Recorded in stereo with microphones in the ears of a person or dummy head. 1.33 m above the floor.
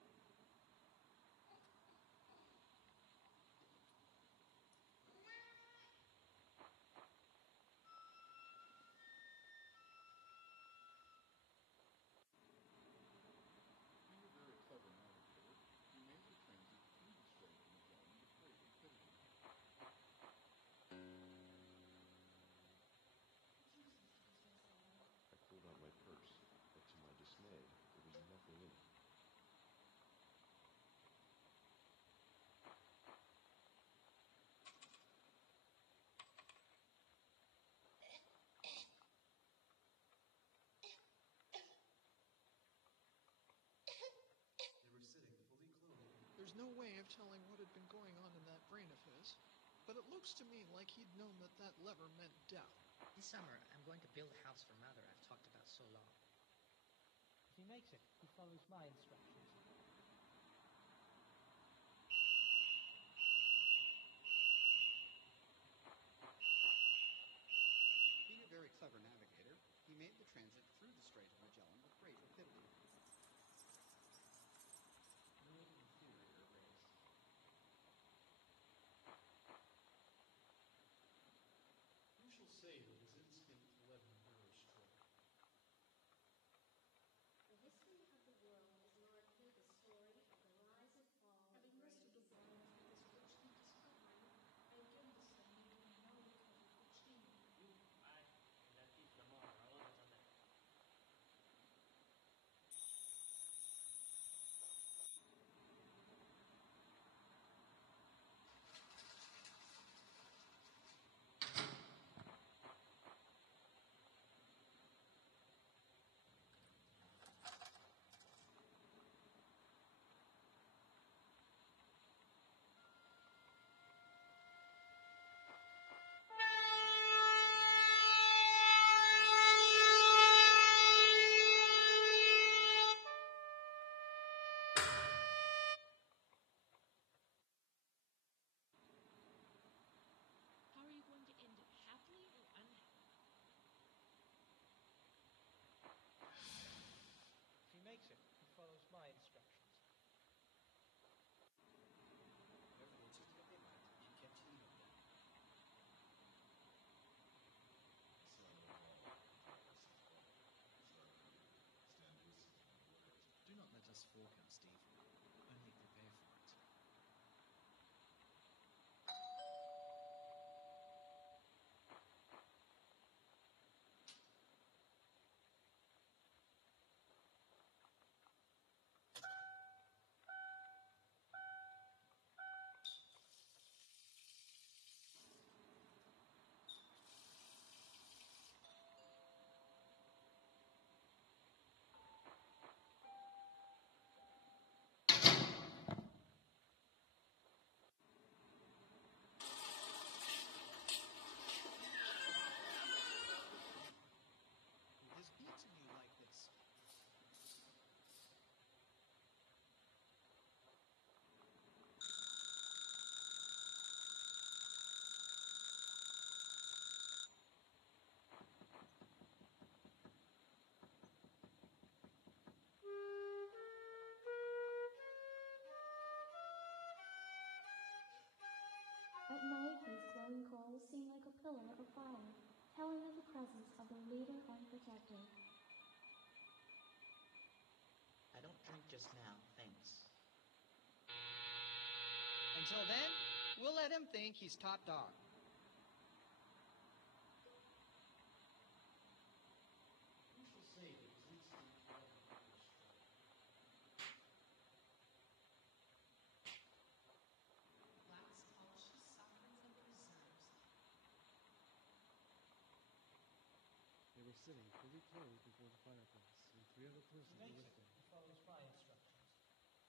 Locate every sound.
1.4 s a cat meowing: 45° left (ahead or behind), 3.5 m; by 6.5 s 55° left (ahead or behind), 8 m
7.8 s a flute: 75° left (ahead or behind), 5 m
14.1 s a man speaking: 5° right (ahead or behind), 2.5 m
20.9 s a guitar: 40° left (ahead or behind), 0.6 m
23.6 s a woman speaking: centre (ahead or behind), 8.5 m
25.3 s a man speaking: centre (ahead or behind), 1.3 m
28.1 s a cowbell: 65° left (ahead or behind), 0.6 m
34.7 s a dropped coin: 35° left (ahead or behind), 1.1 m
38.0 s a cough: 60° right (ahead or behind), 2 m
44.8 s a man speaking: 80° right, 5 m
46.4 s a woman speaking: 55° right (ahead or behind), 0.6 m
53.2 s a man speaking: 55° right (ahead or behind), 1.2 m
57.5 s a man speaking: 20° left (ahead or behind), 0.8 m
62.1 s a fire alarm: 60° right (ahead or behind), 5 m
68.3 s a man speaking: 50° right (ahead or behind), 1.2 m
72.9 s keys jangling: 65° right (ahead or behind), 2.5 m
75.4 s a man speaking: 75° left (ahead or behind), 2.5 m
82.2 s a man speaking: 40° left (ahead or behind), 4.5 m
87.5 s a woman speaking: 45° left (ahead or behind), 4.5 m
91.5 s a woman speaking: 65° left (ahead or behind), 4.5 m
97.6 s a man speaking: 20° right (ahead or behind), 4 m
102.7 s a bell: 45° left (ahead or behind), 1.7 m
108.5 s crushing: 70° left (ahead or behind), 3 m
111.4 s a door slam: 60° right (ahead or behind), 0.9 m
116.3 s a dropped coin: 15° right (ahead or behind), 0.9 m
122.8 s a flute: 75° left (ahead or behind), 4 m
126.3 s a siren: 10° left (ahead or behind), 2.5 m; by 132.9 s 35° left (ahead or behind), 2 m
133.1 s a trumpet: 55° right (ahead or behind), 0.6 m
134.8 s a thud: 55° left (ahead or behind), 1.6 m
140.7 s a woman speaking: 35° right (ahead or behind), 0.8 m
146.2 s a whoosh: 80° left, 4.5 m
147.7 s a man speaking: 5° right (ahead or behind), 1.5 m
152.7 s a man speaking: 50° left (ahead or behind), 4.5 m
158.2 s a man speaking: 55° right (ahead or behind), 7 m
163.5 s a man speaking: 65° left (ahead or behind), 1.4 m
169.1 s a doorbell: 15° left (ahead or behind), 3.5 m
174.1 s a snare drum: 45° left (ahead or behind), 1.9 m
179.1 s a chime: 15° right (ahead or behind), 3.5 m
182.8 s a running tap: 75° left (ahead or behind), 4.5 m
188.6 s a doorbell: 40° right (ahead or behind), 7 m
191.9 s a piano: 80° left, 9.5 m
195.1 s a door slam: 25° left (ahead or behind), 1.0 m
199.4 s a baby crying: 40° left (ahead or behind), 2 m
205.0 s a man speaking: 85° left, 1.2 m
206.8 s cutlery clinking: 45° left (ahead or behind), 5.5 m
212.0 s a phone ringing: 65° left (ahead or behind), 0.5 m
218.4 s knocking: 85° left, 1.6 m
222.8 s a flute: 40° left (ahead or behind), 2.5 m
229.3 s a woman speaking: 25° right (ahead or behind), 2.5 m
235.1 s a ringtone: 25° left (ahead or behind), 2 m
238.3 s a man speaking: 10° right (ahead or behind), 1.5 m
241.1 s a buzzer: 5° right (ahead or behind), 1.2 m
242.6 s a woman speaking: 55° left (ahead or behind), 0.6 m
247.4 s a cowbell: 70° left (ahead or behind), 7 m
250.3 s a man speaking: 20° left (ahead or behind), 7 m
254.0 s an explosion: 30° right (ahead or behind), 0.7 m
258.1 s a woman speaking: 80° left, 9.5 m
264.1 s a man speaking: 45° right (ahead or behind), 0.7 m
267.2 s a man speaking: 30° right (ahead or behind), 5.5 m